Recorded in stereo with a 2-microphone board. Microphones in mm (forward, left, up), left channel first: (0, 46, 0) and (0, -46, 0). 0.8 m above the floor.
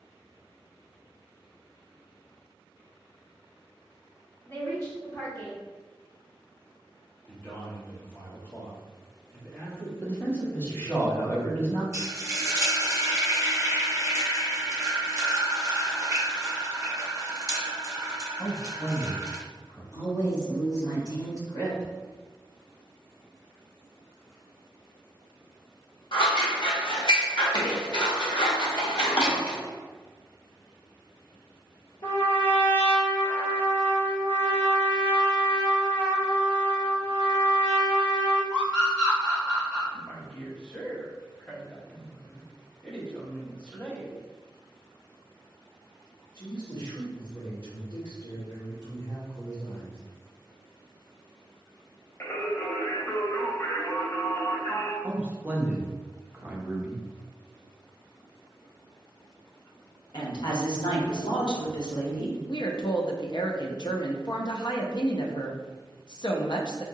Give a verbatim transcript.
They reached the park gate. It dawned at five o'clock. And after the sense of his shot, however, did not. How funny. I always lose my dance grip. Jesus shrieked his way to a big stairway between half-closed eyes. Oh, splendid, cried Ruby. And as his night was lodged with this lady, we are told that the arrogant German formed a high opinion of her, so much that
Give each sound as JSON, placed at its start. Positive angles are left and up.
{"t": 4.5, "sound": "a woman speaking", "side_deg": 35, "distance_m": 1.6}
{"t": 7.3, "sound": "a man speaking", "side_deg": 20, "distance_m": 1.4}
{"t": 10.0, "sound": "a man speaking", "side_deg": 25, "distance_m": 1.7}
{"t": 11.9, "sound": "frying", "side_deg": -35, "distance_m": 0.9}
{"t": 18.4, "sound": "a man speaking", "side_deg": 25, "distance_m": 1.2}
{"t": 19.9, "sound": "a woman speaking", "side_deg": 45, "distance_m": 1.8}
{"t": 26.1, "sound": "scissors", "side_deg": 65, "distance_m": 0.9}
{"t": 32.0, "sound": "a trumpet", "side_deg": 60, "distance_m": 2.0}
{"t": 38.5, "sound": "a scream", "side_deg": 30, "distance_m": 1.3}
{"t": 39.9, "sound": "a man speaking", "side_deg": 10, "distance_m": 1.1}
{"t": 46.3, "sound": "a man speaking", "side_deg": 50, "distance_m": 1.7}
{"t": 52.2, "sound": "singing", "side_deg": 30, "distance_m": 0.6}
{"t": 55.0, "sound": "a man speaking", "side_deg": -20, "distance_m": 0.7}
{"t": 60.1, "sound": "a woman speaking", "side_deg": 55, "distance_m": 0.9}
{"t": 62.5, "sound": "a woman speaking", "side_deg": 50, "distance_m": 0.5}